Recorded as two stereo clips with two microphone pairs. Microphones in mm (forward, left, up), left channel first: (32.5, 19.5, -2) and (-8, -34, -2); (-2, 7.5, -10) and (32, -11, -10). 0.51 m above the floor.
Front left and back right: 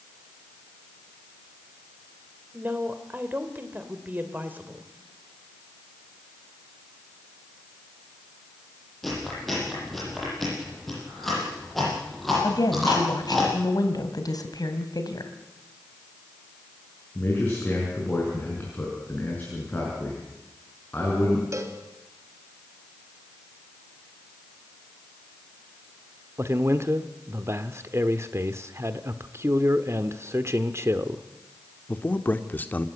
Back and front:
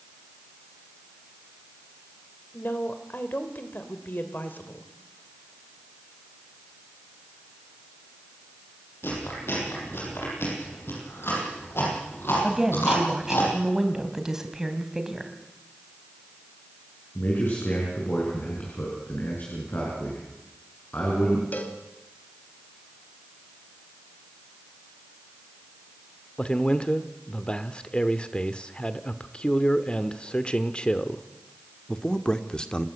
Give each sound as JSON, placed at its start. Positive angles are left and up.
{"t": 2.5, "sound": "a woman speaking", "azimuth_deg": 175, "distance_m": 2.5}
{"t": 9.0, "sound": "chewing", "azimuth_deg": 145, "distance_m": 9.0}
{"t": 12.4, "sound": "a woman speaking", "azimuth_deg": 50, "distance_m": 3.0}
{"t": 17.1, "sound": "a man speaking", "azimuth_deg": 120, "distance_m": 6.5}
{"t": 21.5, "sound": "a cowbell", "azimuth_deg": -165, "distance_m": 2.0}
{"t": 26.4, "sound": "a man speaking", "azimuth_deg": -150, "distance_m": 1.2}
{"t": 31.9, "sound": "a man speaking", "azimuth_deg": 95, "distance_m": 1.1}